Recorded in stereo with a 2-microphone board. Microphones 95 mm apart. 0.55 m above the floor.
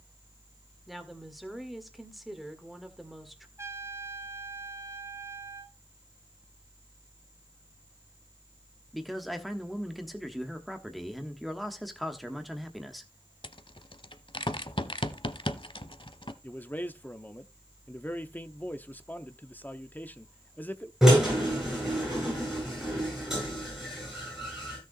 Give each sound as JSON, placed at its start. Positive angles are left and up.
{"t": 0.9, "sound": "a woman speaking", "side_deg": 0, "distance_m": 1.6}
{"t": 3.6, "sound": "a trumpet", "side_deg": -30, "distance_m": 1.7}
{"t": 8.9, "sound": "a man speaking", "side_deg": 0, "distance_m": 1.1}
{"t": 13.4, "sound": "a rattle", "side_deg": 65, "distance_m": 0.7}
{"t": 16.4, "sound": "a man speaking", "side_deg": 20, "distance_m": 0.6}
{"t": 21.0, "sound": "a drill", "side_deg": -5, "distance_m": 9.5}